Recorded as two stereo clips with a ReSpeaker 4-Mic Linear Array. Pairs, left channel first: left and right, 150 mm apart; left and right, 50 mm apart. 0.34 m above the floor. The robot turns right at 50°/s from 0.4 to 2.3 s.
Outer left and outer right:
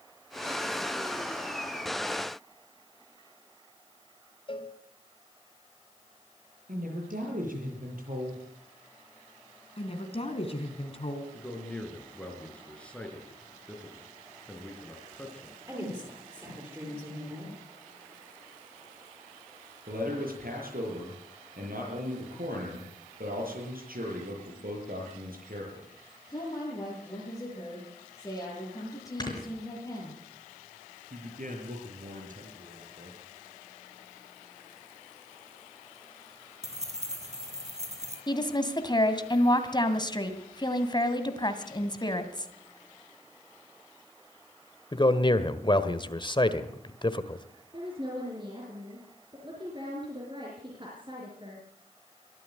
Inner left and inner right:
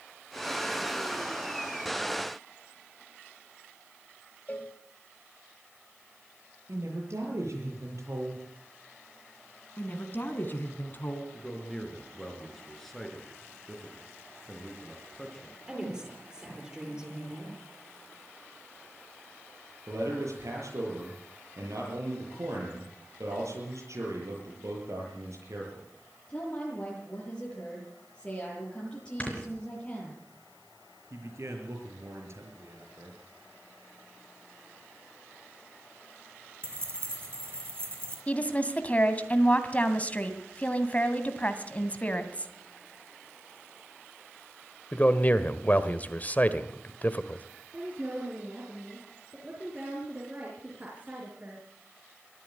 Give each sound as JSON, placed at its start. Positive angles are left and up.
{"t": 4.5, "sound": "a cowbell", "side_deg": 35, "distance_m": 1.8}
{"t": 6.7, "sound": "a woman speaking", "side_deg": -70, "distance_m": 8.5}
{"t": 9.8, "sound": "a woman speaking", "side_deg": 40, "distance_m": 3.5}
{"t": 11.3, "sound": "a man speaking", "side_deg": 5, "distance_m": 4.5}
{"t": 15.7, "sound": "a woman speaking", "side_deg": -20, "distance_m": 10.0}
{"t": 19.9, "sound": "a man speaking", "side_deg": -80, "distance_m": 8.5}
{"t": 26.3, "sound": "a woman speaking", "side_deg": 20, "distance_m": 9.5}
{"t": 29.2, "sound": "snoring", "side_deg": 30, "distance_m": 5.0}
{"t": 31.1, "sound": "a man speaking", "side_deg": -65, "distance_m": 5.0}
{"t": 36.6, "sound": "keys jangling", "side_deg": -50, "distance_m": 4.5}
{"t": 38.3, "sound": "a woman speaking", "side_deg": 30, "distance_m": 2.0}
{"t": 44.9, "sound": "a man speaking", "side_deg": 30, "distance_m": 1.4}
{"t": 47.7, "sound": "a woman speaking", "side_deg": -35, "distance_m": 5.0}